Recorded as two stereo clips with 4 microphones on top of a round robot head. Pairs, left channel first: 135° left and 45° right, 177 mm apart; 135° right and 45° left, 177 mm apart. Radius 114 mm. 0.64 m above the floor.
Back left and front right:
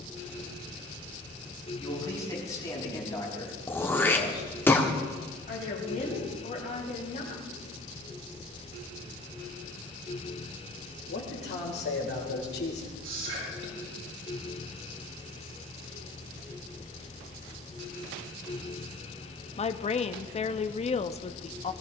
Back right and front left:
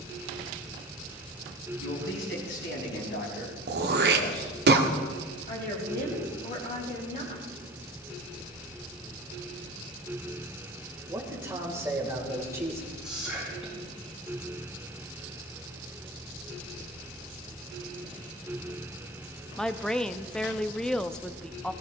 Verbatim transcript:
You will please stay standing and doctor. Are there rims or are there not? What did Tom say about those cheeses? My brain fairly reels with the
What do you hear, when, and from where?
1.8 s a man speaking: 155° right, 6.5 m; by 4.5 s 160° right, 4.5 m
3.7 s throat clearing: 55° left, 1.4 m
5.5 s a woman speaking: straight behind, 4.5 m
11.1 s a man speaking: 120° left, 3.5 m
13.0 s whispering: 40° right, 7 m
19.6 s a woman speaking: 140° left, 0.7 m